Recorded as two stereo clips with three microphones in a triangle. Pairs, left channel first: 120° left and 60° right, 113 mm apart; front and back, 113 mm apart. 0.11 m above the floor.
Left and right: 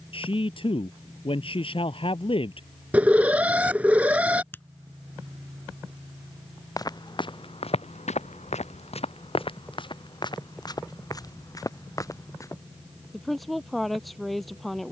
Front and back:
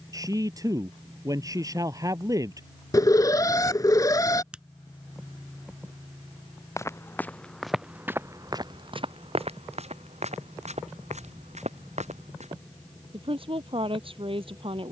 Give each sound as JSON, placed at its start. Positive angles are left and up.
{"t": 0.1, "sound": "a man speaking", "azimuth_deg": 130}
{"t": 2.9, "sound": "an alarm", "azimuth_deg": 5}
{"t": 4.5, "sound": "a finger snap", "azimuth_deg": 120}
{"t": 6.8, "sound": "footsteps", "azimuth_deg": 65}
{"t": 13.1, "sound": "a woman speaking", "azimuth_deg": -150}